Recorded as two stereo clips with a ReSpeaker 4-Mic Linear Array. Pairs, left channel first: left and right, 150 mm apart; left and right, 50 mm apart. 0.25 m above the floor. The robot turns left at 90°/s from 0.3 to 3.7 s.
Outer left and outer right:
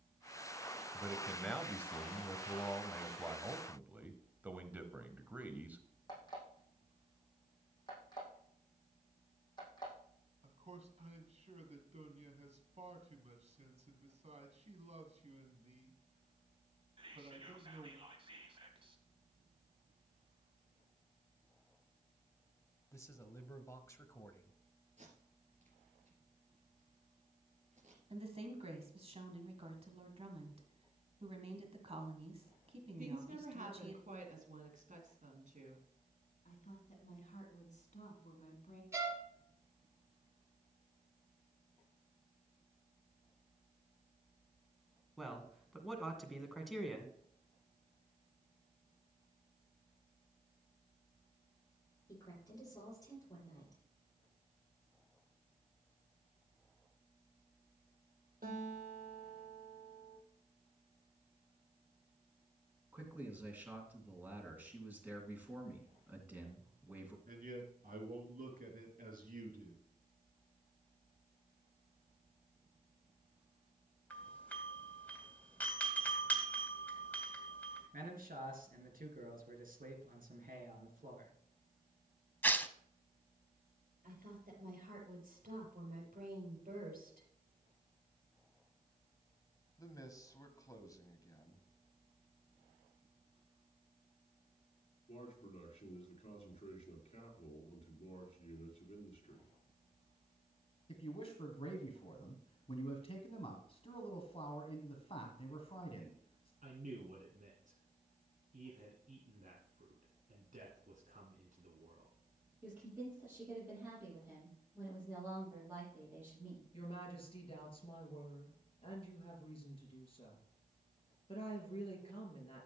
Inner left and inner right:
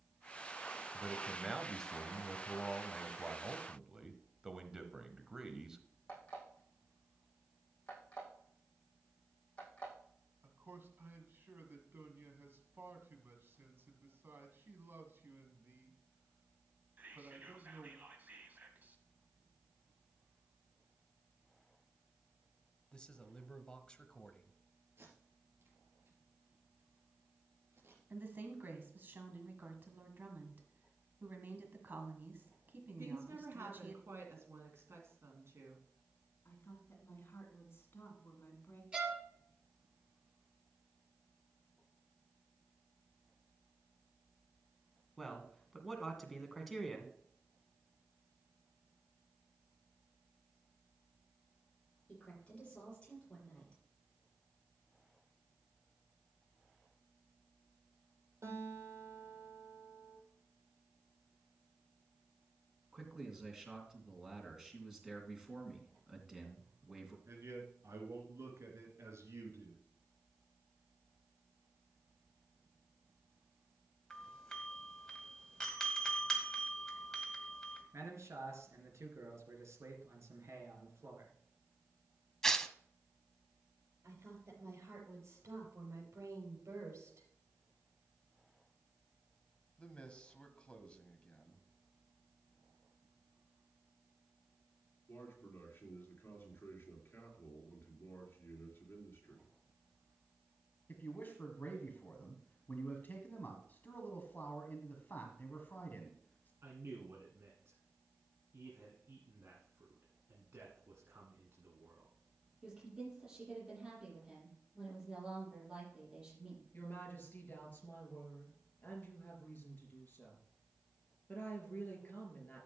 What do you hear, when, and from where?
0.9 s a man speaking: 10° right (ahead or behind), 1.0 m
6.1 s an alarm clock: 30° left (ahead or behind), 5.5 m
10.4 s a man speaking: 50° right (ahead or behind), 1.9 m
17.0 s whispering: 35° right (ahead or behind), 1.7 m
22.9 s a man speaking: 20° left (ahead or behind), 1.0 m
25.0 s tape being pulled: 55° right (ahead or behind), 4 m
28.1 s a woman speaking: 45° right (ahead or behind), 1.7 m
33.0 s a woman speaking: 60° right (ahead or behind), 3 m
36.5 s a woman speaking: 55° left (ahead or behind), 2.5 m
38.9 s a violin: 20° right (ahead or behind), 3 m
45.2 s a man speaking: centre (ahead or behind), 1.8 m
52.1 s a woman speaking: 25° left (ahead or behind), 6.5 m
58.4 s a guitar: 75° right (ahead or behind), 5.5 m
62.9 s a man speaking: 10° right (ahead or behind), 2.5 m
67.3 s a man speaking: 70° right (ahead or behind), 3.5 m
74.1 s a doorbell: 10° left (ahead or behind), 2 m
77.9 s a man speaking: 70° right (ahead or behind), 3 m
82.4 s tearing paper: 10° left (ahead or behind), 0.7 m
84.0 s a woman speaking: 70° right (ahead or behind), 6 m
89.8 s a man speaking: 25° left (ahead or behind), 1.5 m
95.1 s a man speaking: 45° left (ahead or behind), 4.5 m
100.9 s a man speaking: 40° left (ahead or behind), 1.6 m
106.6 s a man speaking: 65° right (ahead or behind), 2 m
112.6 s a woman speaking: 10° right (ahead or behind), 6.5 m
116.7 s a woman speaking: 35° left (ahead or behind), 4 m